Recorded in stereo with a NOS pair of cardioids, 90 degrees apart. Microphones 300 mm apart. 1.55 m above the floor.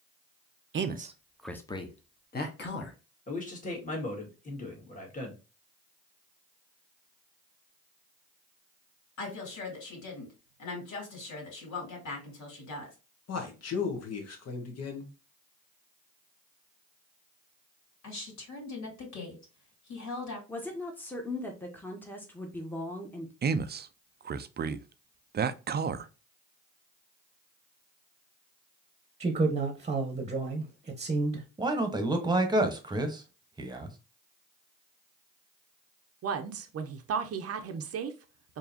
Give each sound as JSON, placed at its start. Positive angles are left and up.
{"t": 0.7, "sound": "a man speaking", "azimuth_deg": -45, "distance_m": 0.8}
{"t": 3.3, "sound": "a man speaking", "azimuth_deg": 25, "distance_m": 1.9}
{"t": 9.2, "sound": "a woman speaking", "azimuth_deg": 70, "distance_m": 2.5}
{"t": 13.3, "sound": "a man speaking", "azimuth_deg": 55, "distance_m": 1.5}
{"t": 18.0, "sound": "a woman speaking", "azimuth_deg": 70, "distance_m": 2.5}
{"t": 20.5, "sound": "a woman speaking", "azimuth_deg": 5, "distance_m": 1.1}
{"t": 23.4, "sound": "a man speaking", "azimuth_deg": -35, "distance_m": 0.5}
{"t": 29.2, "sound": "a man speaking", "azimuth_deg": -20, "distance_m": 1.0}
{"t": 31.6, "sound": "a man speaking", "azimuth_deg": -15, "distance_m": 1.1}
{"t": 36.2, "sound": "a woman speaking", "azimuth_deg": -55, "distance_m": 0.7}